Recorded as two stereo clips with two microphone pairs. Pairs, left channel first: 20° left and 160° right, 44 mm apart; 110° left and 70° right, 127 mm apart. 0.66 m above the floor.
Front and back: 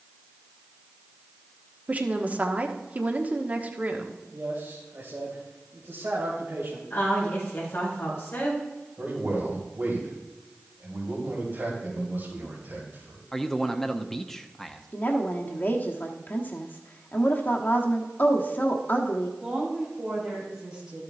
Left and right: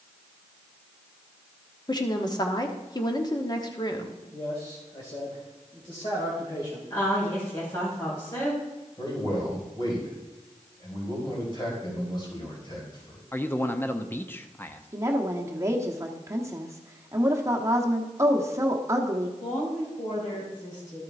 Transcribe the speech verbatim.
Pushing them aside, he went into the next room. Yes, I said. It's a sad occupation. Ah, yes, yes, I thought so. Very well. Wait. And we will not attack them unless we are attacked first. Are you the one I met on the beach? I asked. He never went into rages like the princess, and would have thought Rosamond, oh, so ugly. Long before there existed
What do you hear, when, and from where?
1.9 s a woman speaking: 160° left, 1.2 m
4.3 s a man speaking: 155° left, 2.5 m
6.9 s a woman speaking: 60° left, 3 m
9.0 s a man speaking: 160° left, 4 m
13.3 s a man speaking: 90° left, 0.7 m
14.9 s a woman speaking: 10° right, 1.3 m
19.4 s a woman speaking: 120° left, 5 m